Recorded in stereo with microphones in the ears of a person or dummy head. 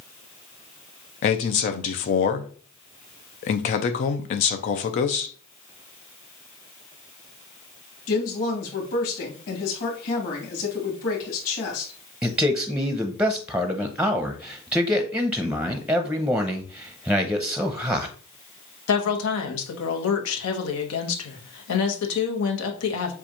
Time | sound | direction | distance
1.2 | a man speaking | 40° left (ahead or behind) | 0.6 m
8.1 | a woman speaking | 50° left (ahead or behind) | 2.5 m
12.2 | a man speaking | 5° right (ahead or behind) | 0.5 m
18.9 | a woman speaking | 80° left | 1.1 m